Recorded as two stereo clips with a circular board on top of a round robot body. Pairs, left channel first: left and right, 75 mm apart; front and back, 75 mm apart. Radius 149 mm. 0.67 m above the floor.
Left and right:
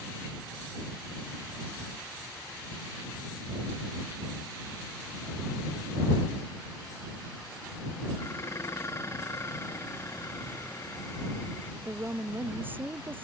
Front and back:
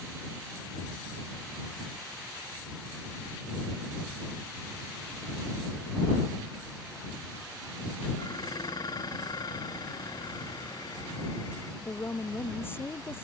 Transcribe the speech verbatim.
The Roman women saved the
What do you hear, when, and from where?
8.2 s dishes clattering: 35° left
11.8 s a woman speaking: 40° right